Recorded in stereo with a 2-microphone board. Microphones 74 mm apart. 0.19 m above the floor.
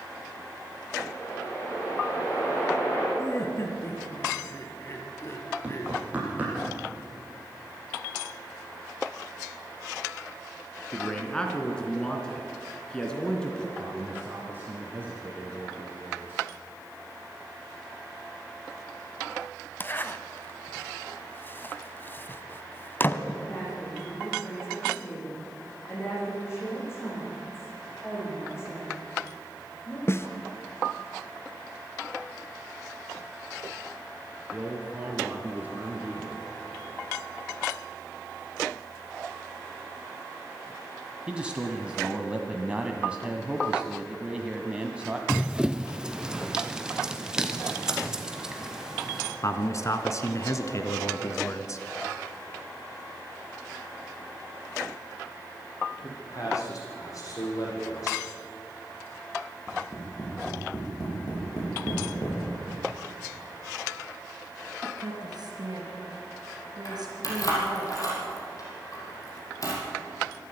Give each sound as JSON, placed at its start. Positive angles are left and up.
{"t": 1.0, "sound": "a whoosh", "side_deg": 40, "distance_m": 8.0}
{"t": 3.2, "sound": "laughter", "side_deg": 35, "distance_m": 3.5}
{"t": 5.6, "sound": "knocking", "side_deg": -25, "distance_m": 8.0}
{"t": 10.9, "sound": "a man speaking", "side_deg": 10, "distance_m": 2.0}
{"t": 13.8, "sound": "a man speaking", "side_deg": -30, "distance_m": 2.5}
{"t": 19.8, "sound": "a zipper", "side_deg": 25, "distance_m": 1.0}
{"t": 23.5, "sound": "a woman speaking", "side_deg": 35, "distance_m": 9.5}
{"t": 30.1, "sound": "a snare drum", "side_deg": 35, "distance_m": 0.9}
{"t": 34.5, "sound": "a man speaking", "side_deg": -25, "distance_m": 2.5}
{"t": 41.3, "sound": "a man speaking", "side_deg": -15, "distance_m": 1.4}
{"t": 45.3, "sound": "running footsteps", "side_deg": -15, "distance_m": 0.6}
{"t": 49.4, "sound": "a man speaking", "side_deg": 40, "distance_m": 1.7}
{"t": 56.0, "sound": "a man speaking", "side_deg": 50, "distance_m": 7.0}
{"t": 59.7, "sound": "tapping", "side_deg": 55, "distance_m": 9.5}
{"t": 64.8, "sound": "a woman speaking", "side_deg": -65, "distance_m": 4.0}
{"t": 66.8, "sound": "keys jangling", "side_deg": 50, "distance_m": 5.5}